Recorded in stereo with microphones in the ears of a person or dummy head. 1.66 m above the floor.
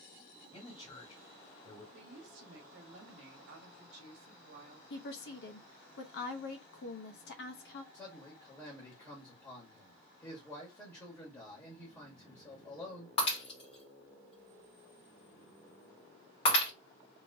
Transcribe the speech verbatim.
In the church, there were... They used to make their lemonade out of the juice of wild... He proceeded, with irate coolness, to ask how... Suddenly, calamity comes upon him. His wife and children die, and he finds himself alone.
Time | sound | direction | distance
0.5 | a man speaking | 35° left (ahead or behind) | 1.8 m
1.9 | a woman speaking | 70° right (ahead or behind) | 1.2 m
4.9 | a woman speaking | 70° left (ahead or behind) | 0.9 m
7.9 | a man speaking | 20° left (ahead or behind) | 1.3 m
13.2 | breaking glass | 35° left (ahead or behind) | 1.5 m